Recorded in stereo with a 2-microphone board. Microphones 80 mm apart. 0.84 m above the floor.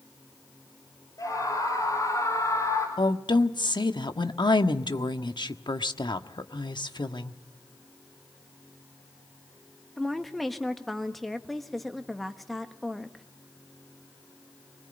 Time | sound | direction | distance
1.2 | a scream | 50° left (ahead or behind) | 4.5 m
3.0 | a woman speaking | 75° left (ahead or behind) | 1.2 m
10.0 | a woman speaking | centre (ahead or behind) | 1.3 m